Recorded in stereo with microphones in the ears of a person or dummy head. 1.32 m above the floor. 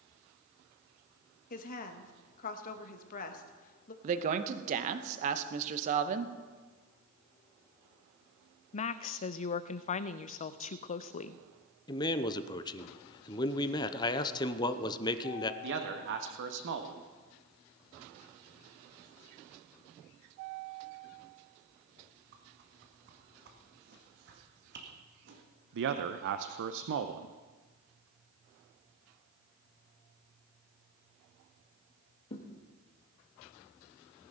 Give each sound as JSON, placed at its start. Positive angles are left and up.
{"t": 1.5, "sound": "a woman speaking", "side_deg": 45, "distance_m": 1.3}
{"t": 4.0, "sound": "a woman speaking", "side_deg": -45, "distance_m": 0.9}
{"t": 8.7, "sound": "a woman speaking", "side_deg": 40, "distance_m": 0.6}
{"t": 11.9, "sound": "a man speaking", "side_deg": 20, "distance_m": 0.6}
{"t": 15.6, "sound": "a man speaking", "side_deg": -65, "distance_m": 1.5}
{"t": 22.3, "sound": "a whoosh", "side_deg": -55, "distance_m": 1.7}
{"t": 25.7, "sound": "a man speaking", "side_deg": -65, "distance_m": 0.6}
{"t": 32.3, "sound": "a thud", "side_deg": 30, "distance_m": 0.8}